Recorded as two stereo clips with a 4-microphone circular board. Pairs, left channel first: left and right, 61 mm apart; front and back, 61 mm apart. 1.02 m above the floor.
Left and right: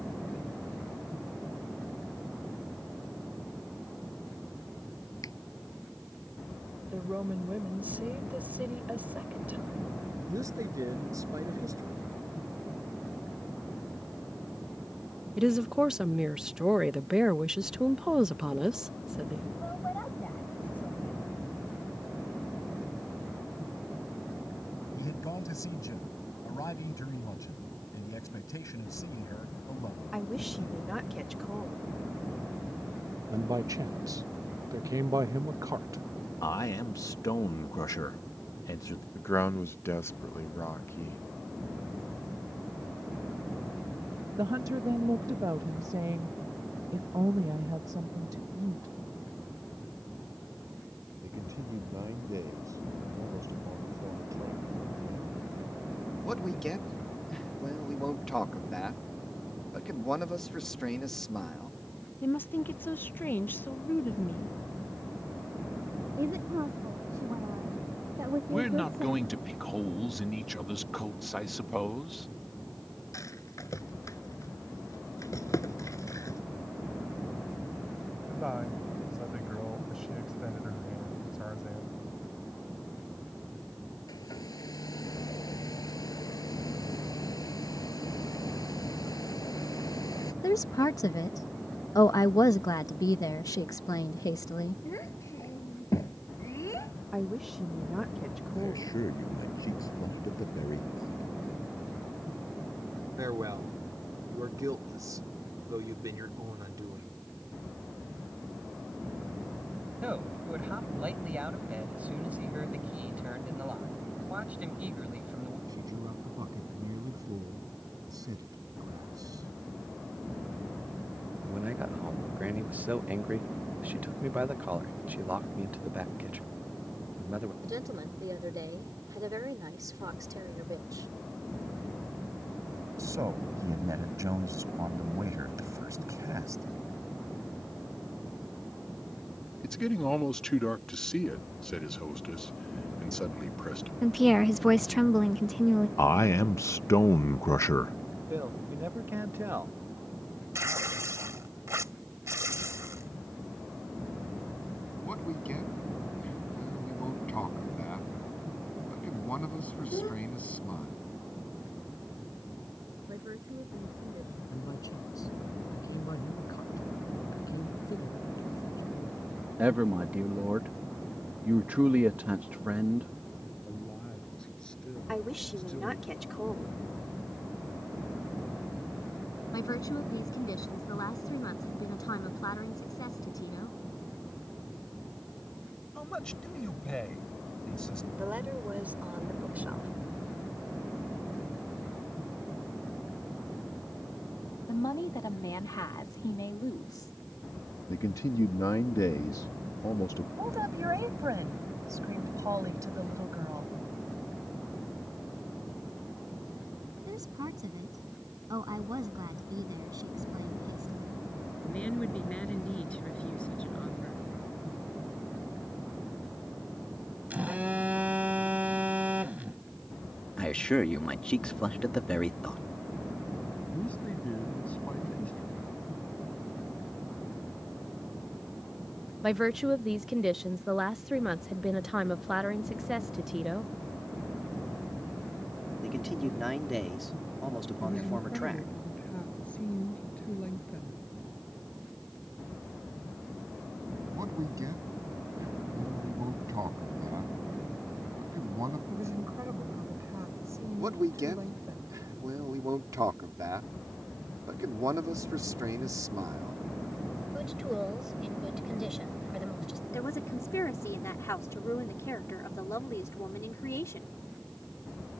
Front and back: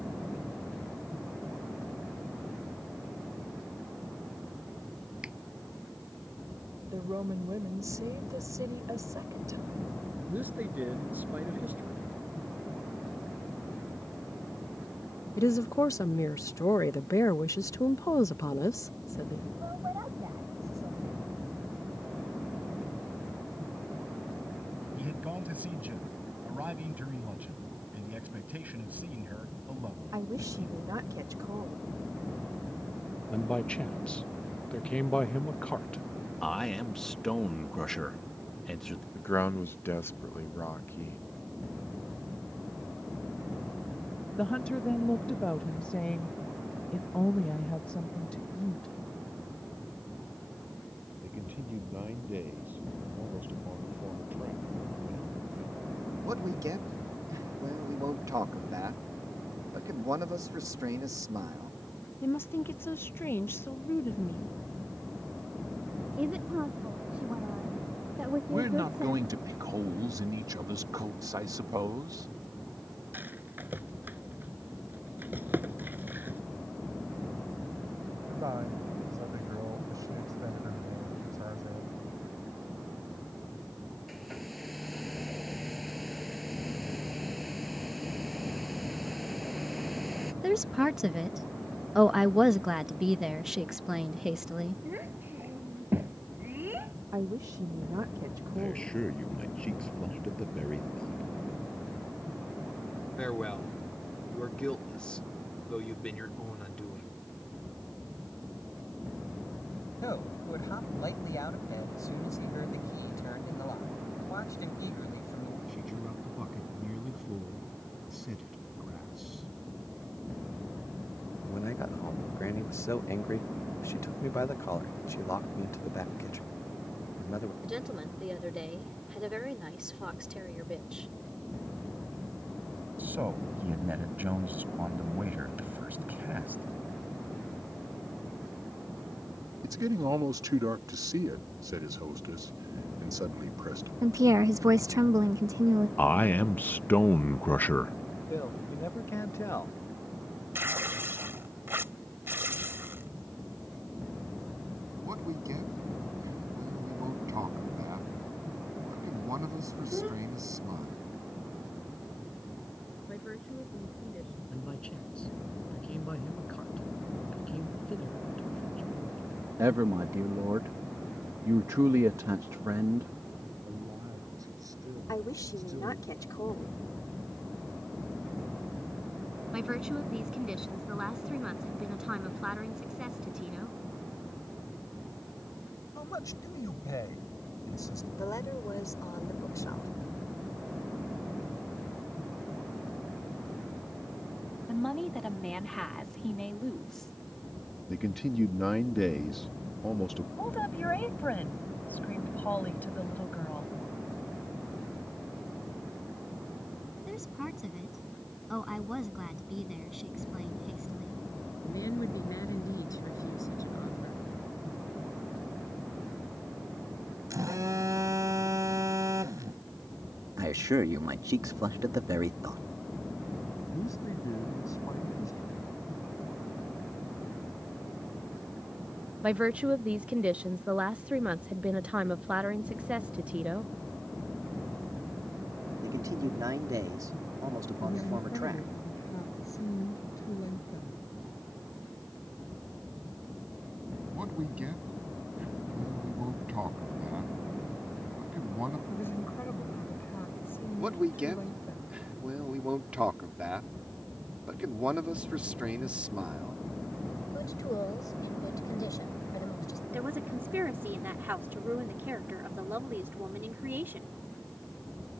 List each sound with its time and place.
5.2 s a finger snap: 105° left
6.9 s a woman speaking: 155° right
10.3 s a man speaking: 120° right
15.4 s a woman speaking: 10° right
19.6 s a woman speaking: 150° left
24.9 s a man speaking: 115° left
30.1 s a woman speaking: 175° right
33.3 s a man speaking: 75° right
36.4 s a man speaking: 80° left
39.1 s a man speaking: 45° left
44.4 s a woman speaking: 70° right
51.2 s a man speaking: 120° right
56.2 s a man speaking: 170° left
62.2 s a woman speaking: 35° left
66.2 s a woman speaking: 115° right
68.5 s a man speaking: straight behind
73.1 s a rattle: 120° left
78.3 s a man speaking: 170° right
84.1 s a hair dryer: 90° left
90.4 s a woman speaking: 95° left
94.8 s a child speaking: 125° left
97.1 s a woman speaking: 175° right
98.5 s a man speaking: 75° left
103.2 s a man speaking: 75° right
110.0 s a man speaking: 25° right
115.7 s a man speaking: 95° right
121.4 s a man speaking: 30° right
127.6 s a woman speaking: 105° right
133.0 s a man speaking: 120° right
139.6 s a man speaking: 170° left
144.0 s a woman speaking: straight behind
146.0 s a man speaking: 55° left
148.3 s a man speaking: 40° right
150.6 s tearing paper: 130° right
155.0 s a man speaking: 155° left
159.9 s a child speaking: 115° left
163.1 s a woman speaking: 80° right
164.5 s a man speaking: 75° left
169.6 s a man speaking: 150° right
173.6 s a man speaking: 165° left
175.1 s a woman speaking: 5° right
179.5 s a woman speaking: 100° left
185.9 s a man speaking: 15° left
188.2 s a woman speaking: 25° right
194.7 s a woman speaking: 80° left
197.9 s a man speaking: 85° left
200.4 s a woman speaking: 60° right
207.1 s a woman speaking: 95° right
211.6 s a woman speaking: 20° left
217.3 s a phone buzzing: 155° right
220.4 s a man speaking: 165° left
223.7 s a man speaking: 20° left
229.2 s a woman speaking: 160° right
235.8 s a man speaking: straight behind
237.8 s a woman speaking: 20° left
244.1 s a man speaking: 115° right
248.9 s a woman speaking: 50° right
250.8 s a man speaking: 110° right
257.3 s a woman speaking: 10° right
259.9 s a woman speaking: 125° left